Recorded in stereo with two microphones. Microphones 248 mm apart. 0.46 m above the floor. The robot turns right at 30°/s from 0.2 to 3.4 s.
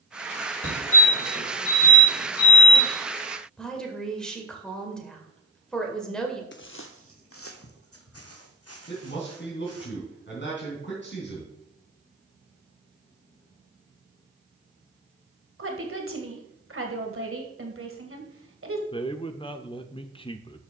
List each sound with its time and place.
0.6 s a fire alarm: 55° left (ahead or behind), 3.5 m; by 2.9 s 30° left (ahead or behind), 3.5 m
3.6 s a woman speaking: 5° left (ahead or behind), 2.0 m
6.5 s footsteps: 50° left (ahead or behind), 0.7 m; by 9.9 s 80° left, 2.5 m
8.9 s a man speaking: 45° left (ahead or behind), 3.5 m
15.6 s a woman speaking: 60° right (ahead or behind), 2 m
18.9 s a man speaking: 20° left (ahead or behind), 0.8 m